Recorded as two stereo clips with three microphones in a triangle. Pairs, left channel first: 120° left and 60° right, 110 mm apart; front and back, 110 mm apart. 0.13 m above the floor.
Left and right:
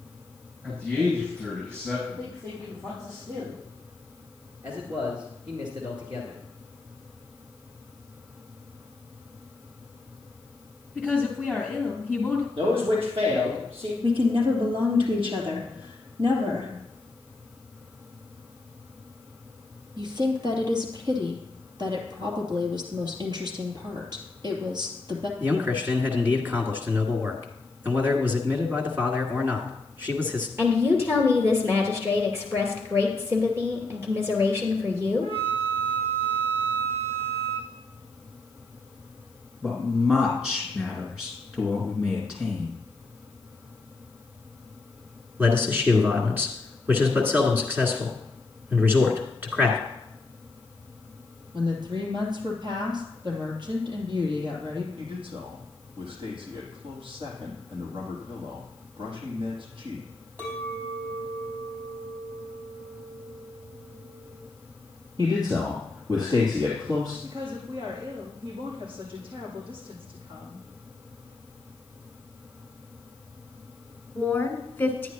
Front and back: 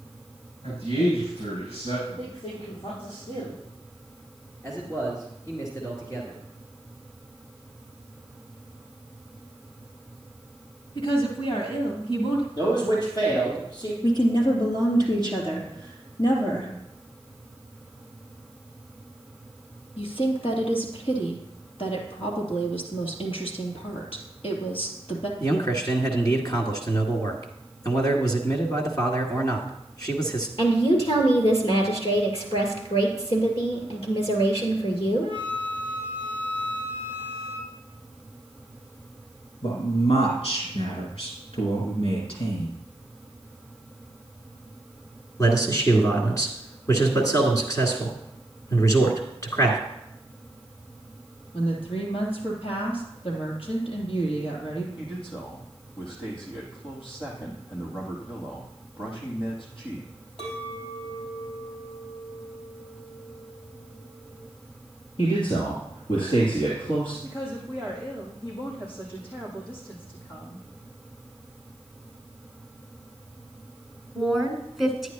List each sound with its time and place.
0.6 s a man speaking: 5° left, 6 m
2.1 s a man speaking: 15° right, 5 m
4.6 s a man speaking: 55° right, 2.0 m
10.9 s a woman speaking: 15° left, 3.5 m
12.6 s a man speaking: 45° right, 3.5 m
14.0 s a woman speaking: 40° right, 3 m
20.0 s a woman speaking: 20° right, 2.5 m
25.4 s a man speaking: straight ahead, 1.5 m
30.6 s a woman speaking: 5° left, 2.5 m
35.2 s a flute: 35° right, 1.4 m
39.6 s a man speaking: 20° left, 4 m
45.4 s a man speaking: 5° right, 1.9 m
51.5 s a woman speaking: 20° right, 3 m
55.0 s a man speaking: 30° right, 3.5 m
60.4 s a clink: 10° left, 3.5 m
65.2 s a man speaking: 20° right, 2.5 m
67.2 s a woman speaking: 30° right, 5.5 m
74.2 s a woman speaking: 95° left, 1.3 m